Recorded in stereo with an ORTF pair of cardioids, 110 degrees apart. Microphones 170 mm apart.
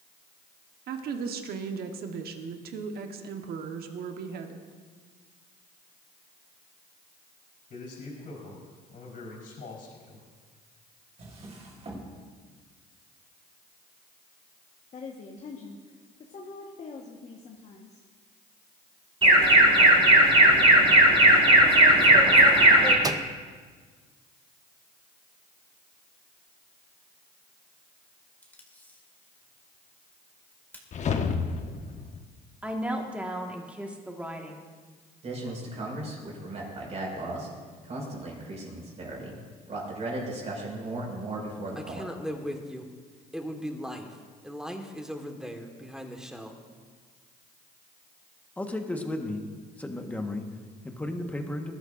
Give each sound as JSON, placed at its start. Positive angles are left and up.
{"t": 0.9, "sound": "a woman speaking", "azimuth_deg": -65, "distance_m": 1.3}
{"t": 7.7, "sound": "a man speaking", "azimuth_deg": 55, "distance_m": 4.5}
{"t": 11.2, "sound": "a drawer", "azimuth_deg": -45, "distance_m": 3.5}
{"t": 14.9, "sound": "a woman speaking", "azimuth_deg": 45, "distance_m": 1.4}
{"t": 19.2, "sound": "an alarm", "azimuth_deg": -30, "distance_m": 5.5}
{"t": 23.0, "sound": "a microwave", "azimuth_deg": -25, "distance_m": 0.5}
{"t": 28.4, "sound": "tape being pulled", "azimuth_deg": 10, "distance_m": 2.5}
{"t": 30.9, "sound": "a whoosh", "azimuth_deg": 45, "distance_m": 1.0}
{"t": 32.6, "sound": "a woman speaking", "azimuth_deg": -5, "distance_m": 1.7}
{"t": 35.2, "sound": "a man speaking", "azimuth_deg": -40, "distance_m": 5.5}
{"t": 41.8, "sound": "a man speaking", "azimuth_deg": -5, "distance_m": 1.6}
{"t": 48.6, "sound": "a man speaking", "azimuth_deg": 10, "distance_m": 1.4}